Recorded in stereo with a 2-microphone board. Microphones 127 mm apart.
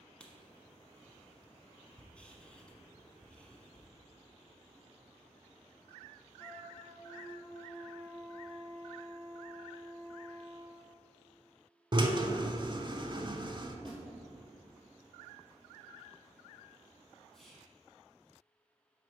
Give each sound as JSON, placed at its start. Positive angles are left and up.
{"t": 0.2, "sound": "writing", "side_deg": 10, "distance_m": 1.0}
{"t": 6.4, "sound": "a flute", "side_deg": 5, "distance_m": 1.0}
{"t": 11.9, "sound": "a drill", "side_deg": -40, "distance_m": 0.6}
{"t": 13.8, "sound": "a snare drum", "side_deg": -35, "distance_m": 2.0}
{"t": 17.3, "sound": "whispering", "side_deg": 0, "distance_m": 1.8}